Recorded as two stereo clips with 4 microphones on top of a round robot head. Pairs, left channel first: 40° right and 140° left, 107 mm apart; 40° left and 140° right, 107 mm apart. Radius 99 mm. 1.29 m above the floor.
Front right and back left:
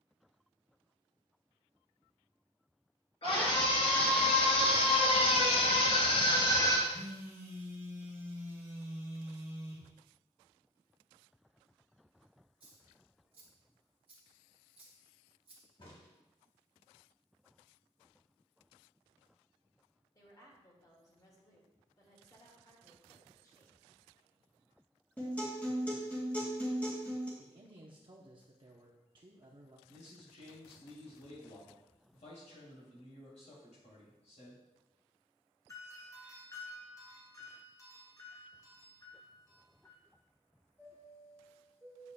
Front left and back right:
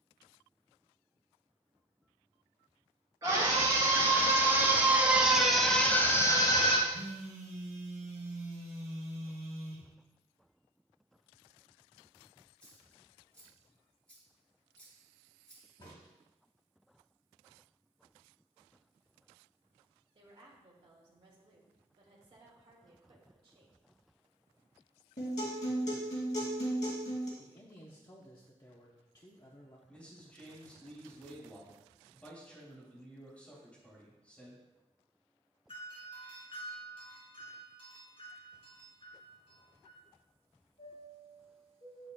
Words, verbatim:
The Indians told us that there were two other lucky... This is James Lees Laidlaw, Vice Chairman of the New York Suffrage Party, said...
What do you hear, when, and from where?
3.2 s a scream: 80° right, 4 m; by 6.8 s 15° left, 1.4 m
6.9 s a phone buzzing: 155° right, 1.4 m
12.6 s a dropped coin: 115° left, 1.5 m
15.8 s a crack: straight ahead, 1.4 m
20.1 s a woman speaking: 100° right, 1.9 m
25.2 s a guitar: 30° left, 2.5 m
27.4 s a man speaking: 95° left, 0.8 m
29.9 s a man speaking: 35° right, 3 m
35.7 s a doorbell: 15° left, 2.5 m
40.8 s a chime: 30° left, 3.5 m